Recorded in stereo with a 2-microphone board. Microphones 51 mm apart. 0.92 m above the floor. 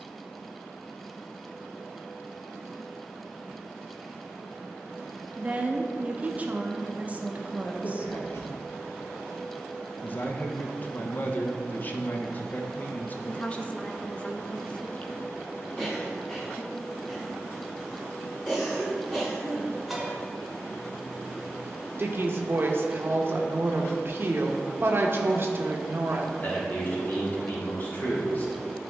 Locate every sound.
5.4 s a woman speaking: 30° right (ahead or behind), 0.6 m
7.6 s a crack: 60° left (ahead or behind), 0.9 m
10.0 s a man speaking: 35° left (ahead or behind), 0.6 m
13.3 s a woman speaking: 20° left (ahead or behind), 0.6 m
15.8 s a cough: 5° left (ahead or behind), 1.8 m
19.9 s a bell: 5° right (ahead or behind), 1.1 m
22.0 s a woman speaking: 45° right (ahead or behind), 0.7 m
26.4 s a man speaking: 40° left (ahead or behind), 1.7 m